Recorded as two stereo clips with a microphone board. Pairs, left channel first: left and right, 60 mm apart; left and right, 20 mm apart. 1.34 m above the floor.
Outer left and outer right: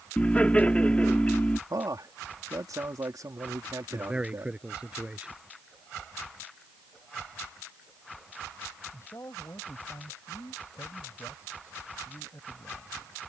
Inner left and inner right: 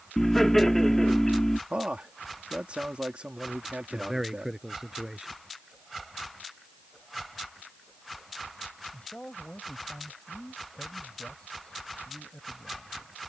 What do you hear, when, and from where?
0.2 s laughter: 20° left (ahead or behind)
1.7 s a man speaking: 85° right
3.9 s a man speaking: 20° right (ahead or behind)
8.9 s a man speaking: 60° left (ahead or behind)